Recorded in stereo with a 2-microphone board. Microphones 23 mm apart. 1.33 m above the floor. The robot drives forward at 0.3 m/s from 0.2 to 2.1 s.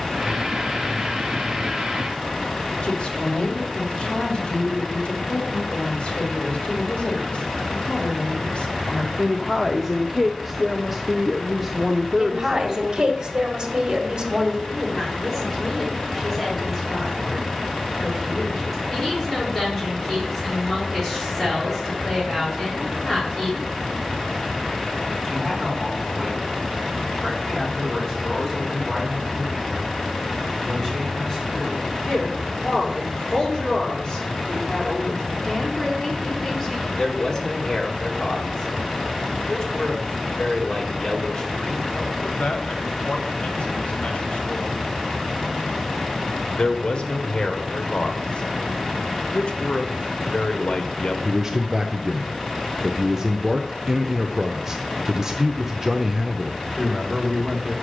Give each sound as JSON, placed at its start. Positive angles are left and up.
{"t": 2.8, "sound": "a woman speaking", "side_deg": 55, "distance_m": 1.9}
{"t": 9.2, "sound": "a woman speaking", "side_deg": -5, "distance_m": 0.5}
{"t": 12.2, "sound": "a woman speaking", "side_deg": -35, "distance_m": 1.8}
{"t": 14.7, "sound": "a woman speaking", "side_deg": 0, "distance_m": 5.0}
{"t": 18.9, "sound": "a woman speaking", "side_deg": 20, "distance_m": 4.5}
{"t": 25.2, "sound": "a man speaking", "side_deg": 15, "distance_m": 4.5}
{"t": 32.1, "sound": "a woman speaking", "side_deg": 30, "distance_m": 5.0}
{"t": 35.4, "sound": "a woman speaking", "side_deg": 20, "distance_m": 2.5}
{"t": 37.0, "sound": "a man speaking", "side_deg": 30, "distance_m": 1.9}
{"t": 42.2, "sound": "a man speaking", "side_deg": 70, "distance_m": 1.5}
{"t": 46.6, "sound": "a man speaking", "side_deg": 50, "distance_m": 1.0}
{"t": 51.2, "sound": "a man speaking", "side_deg": -20, "distance_m": 0.6}
{"t": 56.8, "sound": "a man speaking", "side_deg": -15, "distance_m": 1.3}